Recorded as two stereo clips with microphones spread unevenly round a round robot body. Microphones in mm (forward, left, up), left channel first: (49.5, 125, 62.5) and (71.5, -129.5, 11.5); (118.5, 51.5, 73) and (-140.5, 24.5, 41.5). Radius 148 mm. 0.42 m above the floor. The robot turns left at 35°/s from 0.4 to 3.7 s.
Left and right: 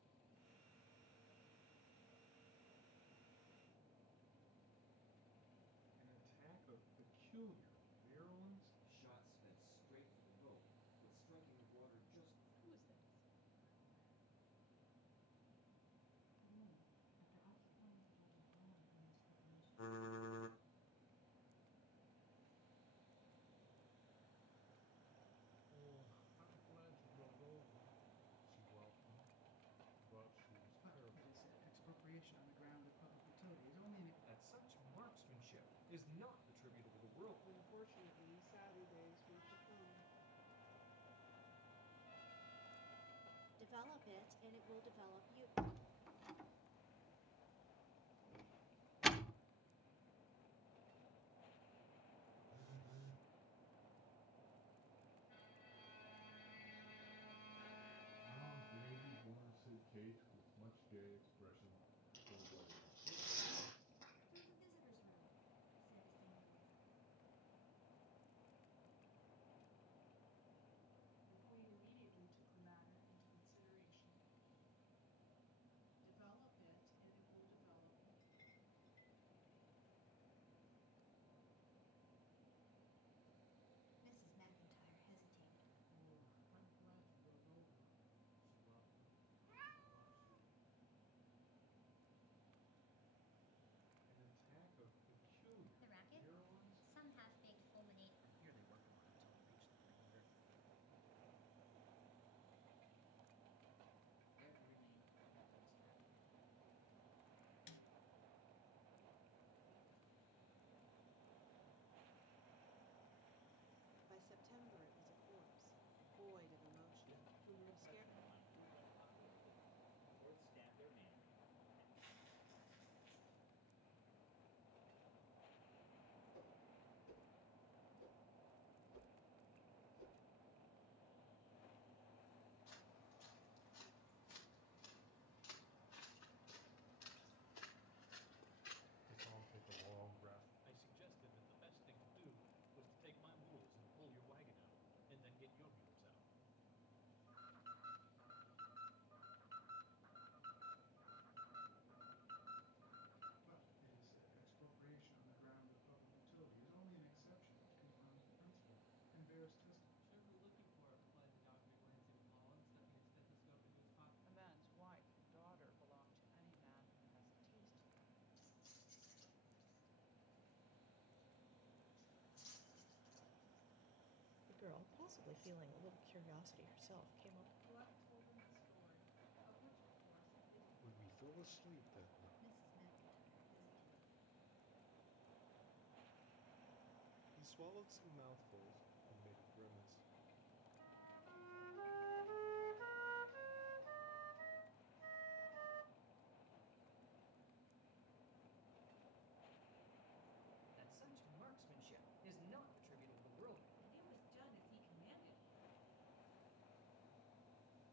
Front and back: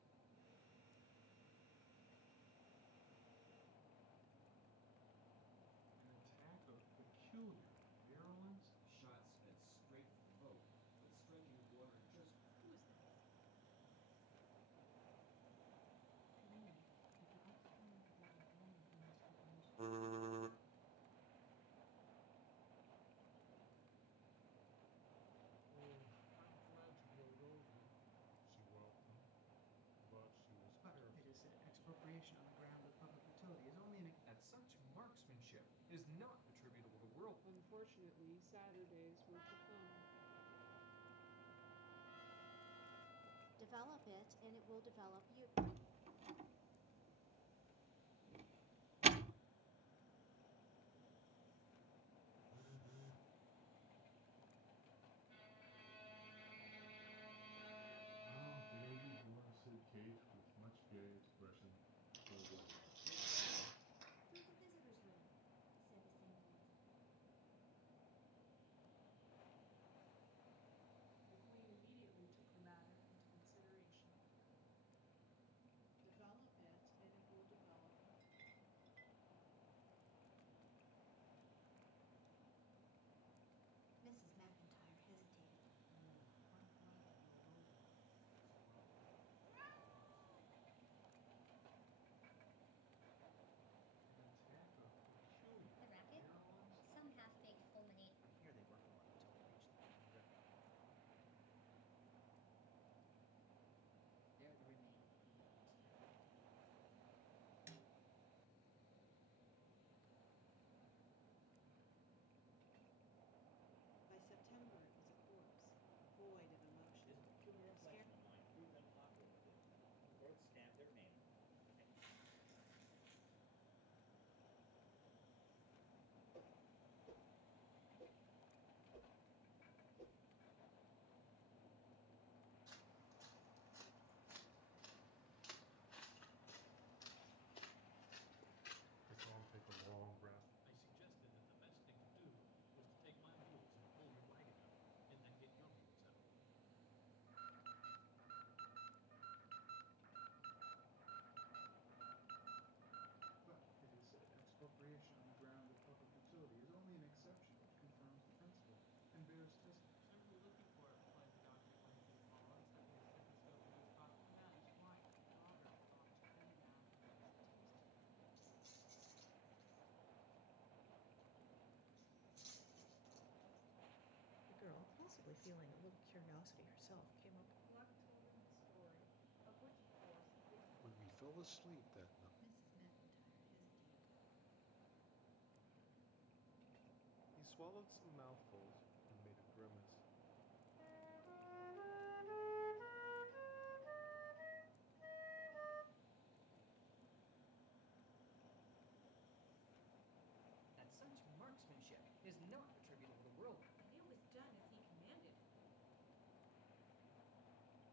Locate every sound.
6.0 s a man speaking: 145° right, 5 m
8.8 s a man speaking: 160° left, 5.5 m
12.6 s a woman speaking: 170° right, 1.5 m
16.4 s a woman speaking: 100° left, 3.5 m
19.8 s typing on a keyboard: 135° left, 1.2 m
25.7 s a man speaking: 165° right, 1.7 m
30.8 s a man speaking: 150° left, 3.5 m
34.3 s a man speaking: 135° right, 2.5 m
37.4 s a woman speaking: 150° left, 0.9 m
39.3 s a trumpet: 160° left, 3.5 m
42.0 s a trumpet: 45° left, 2 m
43.6 s a woman speaking: 115° right, 1.1 m
45.6 s a door slam: 155° right, 0.8 m
52.5 s a phone buzzing: 140° right, 5.5 m
55.3 s a violin: 120° left, 8 m
58.2 s a man speaking: straight behind, 2.5 m
62.1 s tearing paper: 175° left, 5 m
64.3 s a woman speaking: 120° left, 6 m
71.3 s a woman speaking: 105° left, 7 m
76.0 s a woman speaking: 125° left, 7.5 m
78.2 s a clink: 175° left, 1.0 m
84.0 s a woman speaking: 100° left, 5 m
85.9 s a man speaking: 155° right, 4 m
89.4 s a cat meowing: 100° right, 2.5 m
94.1 s a man speaking: 165° right, 6.5 m
95.8 s a woman speaking: 65° left, 2.5 m
98.2 s a man speaking: 85° right, 1.9 m
104.4 s a man speaking: 105° left, 4.5 m
107.7 s a snare drum: 105° left, 1.4 m
114.1 s a woman speaking: 45° right, 1.1 m
117.0 s a man speaking: 130° left, 9 m
122.0 s crumpling: 175° left, 7 m
126.3 s a whoosh: 125° left, 8.5 m
132.7 s footsteps: 110° left, 5.5 m; by 140.0 s 35° left, 2.5 m
139.1 s a man speaking: 145° right, 1.6 m
140.7 s a man speaking: 15° right, 2 m
147.3 s an alarm: 145° right, 1.3 m
153.5 s a man speaking: 110° left, 5.5 m
160.0 s a man speaking: 170° left, 3.5 m
164.2 s a woman speaking: 5° right, 2.5 m
168.4 s keys jangling: 140° left, 8.5 m
174.5 s a woman speaking: 45° right, 1.2 m
177.6 s a woman speaking: 130° left, 8.5 m
180.8 s a man speaking: 120° left, 1.0 m
182.4 s a woman speaking: 120° right, 4 m
187.4 s a man speaking: 85° right, 0.9 m
190.8 s a flute: 90° right, 1.5 m
200.8 s a man speaking: 130° right, 2.5 m
203.8 s a woman speaking: 145° left, 6.5 m